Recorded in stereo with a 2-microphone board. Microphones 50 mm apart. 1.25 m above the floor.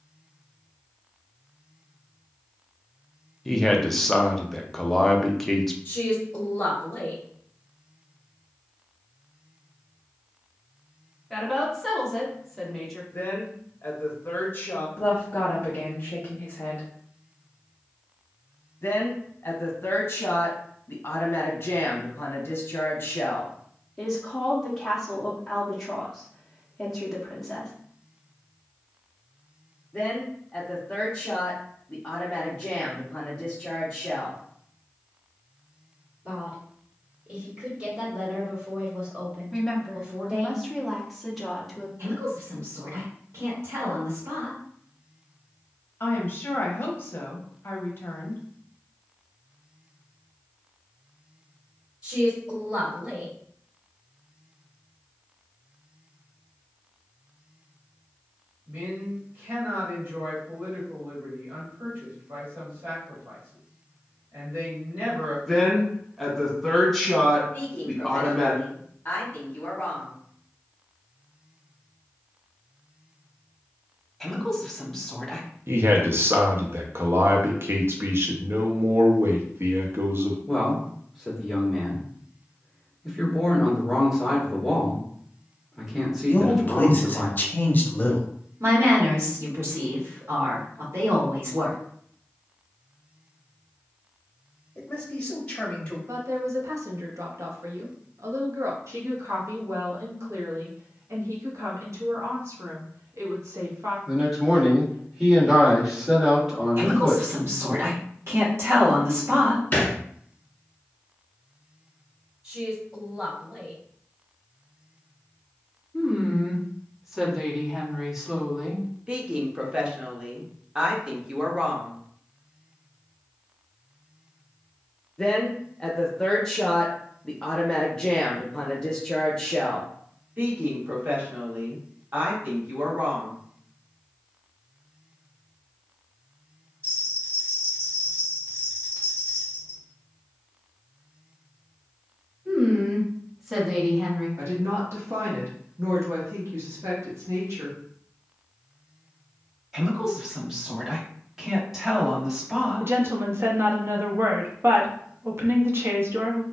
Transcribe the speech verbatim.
He had decided that Calliope Kate's She's lovely. That about settles it, said Major. Then, at the third shot, Bluff got up again, shaking his head. Then, at the third shot, the automatic jammed upon a discharged shell. It is called the Castle of Albatross, answered the princess. Then, at the third shot, the automatic jammed upon a discharged shell. God, if you could get that letter before it was opened. Remember, before they must relax the jaw to a chemicals of some sort. I can't tell on the spot. I am sure I hope so, I returned. She's lovely. Men cannot enjoy political liberty unpurchased by some sacrifices, and they never. Then, at the third shot, Speaking the automatic. I think you are wrong. Chemicals of some sort. I... He had decided that Calliope Catesby should no more wake the echoes of. Well, said the young man, if you're born on the wrong side of the wall, I can't see the that it's wrong to climb. The old places have changed little. My manners, you perceive, are what they always were. It must be so charming to... But there was a passenger dropped off for you. A little girl. She could copy well and clearly, and he could come into her aunt's room. It would save five... The next morning, he and I set out on Chemicals foot. Chemicals of some sort. I can't tell on the spot. She's lovely. Hmm, said Lady Henry slowly. Speaking professionally, I think you are wrong. Then, at the third shot, the automatic jammed upon a discharged shell. Speaking professionally, I think you are wrong. Hmm, said Lady Henry. I did not define it, nor do I think you suspect its nature. Chemicals of some sort. I can't tell on the spot. The gentleman said not another word, but, opening the chaise door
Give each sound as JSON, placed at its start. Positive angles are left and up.
{"t": 3.5, "sound": "a man speaking", "side_deg": 5, "distance_m": 0.6}
{"t": 5.8, "sound": "a woman speaking", "side_deg": 30, "distance_m": 1.2}
{"t": 11.3, "sound": "a woman speaking", "side_deg": 5, "distance_m": 1.2}
{"t": 13.1, "sound": "a woman speaking", "side_deg": 45, "distance_m": 0.7}
{"t": 15.0, "sound": "a woman speaking", "side_deg": 45, "distance_m": 1.0}
{"t": 18.8, "sound": "a woman speaking", "side_deg": 50, "distance_m": 1.0}
{"t": 24.0, "sound": "a woman speaking", "side_deg": 5, "distance_m": 0.9}
{"t": 29.9, "sound": "a woman speaking", "side_deg": 15, "distance_m": 1.0}
{"t": 36.2, "sound": "a woman speaking", "side_deg": -15, "distance_m": 1.8}
{"t": 39.5, "sound": "a woman speaking", "side_deg": 0, "distance_m": 1.0}
{"t": 42.0, "sound": "a woman speaking", "side_deg": -75, "distance_m": 1.3}
{"t": 46.0, "sound": "a woman speaking", "side_deg": 45, "distance_m": 1.0}
{"t": 52.0, "sound": "a woman speaking", "side_deg": -15, "distance_m": 2.0}
{"t": 58.7, "sound": "a man speaking", "side_deg": -50, "distance_m": 2.0}
{"t": 65.5, "sound": "a woman speaking", "side_deg": 5, "distance_m": 1.0}
{"t": 67.5, "sound": "a woman speaking", "side_deg": 35, "distance_m": 1.6}
{"t": 74.2, "sound": "a woman speaking", "side_deg": 5, "distance_m": 1.0}
{"t": 75.7, "sound": "a man speaking", "side_deg": -55, "distance_m": 0.7}
{"t": 80.5, "sound": "a man speaking", "side_deg": 0, "distance_m": 1.5}
{"t": 86.3, "sound": "a man speaking", "side_deg": 40, "distance_m": 0.7}
{"t": 88.6, "sound": "a woman speaking", "side_deg": -70, "distance_m": 1.7}
{"t": 94.8, "sound": "a man speaking", "side_deg": 25, "distance_m": 1.7}
{"t": 96.1, "sound": "a woman speaking", "side_deg": -80, "distance_m": 0.8}
{"t": 98.9, "sound": "a woman speaking", "side_deg": -80, "distance_m": 1.2}
{"t": 104.1, "sound": "a man speaking", "side_deg": -5, "distance_m": 1.7}
{"t": 106.8, "sound": "a woman speaking", "side_deg": -60, "distance_m": 1.4}
{"t": 109.7, "sound": "a thud", "side_deg": 35, "distance_m": 1.7}
{"t": 112.4, "sound": "a woman speaking", "side_deg": -15, "distance_m": 2.0}
{"t": 115.9, "sound": "a woman speaking", "side_deg": -5, "distance_m": 1.0}
{"t": 119.1, "sound": "a woman speaking", "side_deg": -20, "distance_m": 0.7}
{"t": 125.2, "sound": "a woman speaking", "side_deg": 15, "distance_m": 0.5}
{"t": 130.4, "sound": "a woman speaking", "side_deg": -40, "distance_m": 1.2}
{"t": 136.8, "sound": "a bell", "side_deg": -50, "distance_m": 0.9}
{"t": 142.4, "sound": "a woman speaking", "side_deg": -10, "distance_m": 1.1}
{"t": 144.4, "sound": "a woman speaking", "side_deg": -70, "distance_m": 1.1}
{"t": 149.7, "sound": "a woman speaking", "side_deg": -5, "distance_m": 1.8}
{"t": 152.8, "sound": "a woman speaking", "side_deg": -55, "distance_m": 0.7}